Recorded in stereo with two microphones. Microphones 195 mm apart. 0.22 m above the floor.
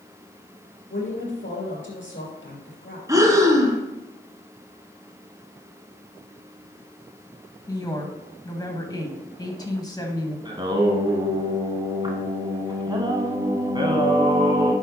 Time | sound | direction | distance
0.9 | a woman speaking | 75° left (ahead or behind) | 3.5 m
3.1 | breathing | 15° right (ahead or behind) | 1.3 m
7.7 | a woman speaking | 20° left (ahead or behind) | 1.4 m
10.4 | singing | 25° right (ahead or behind) | 1.4 m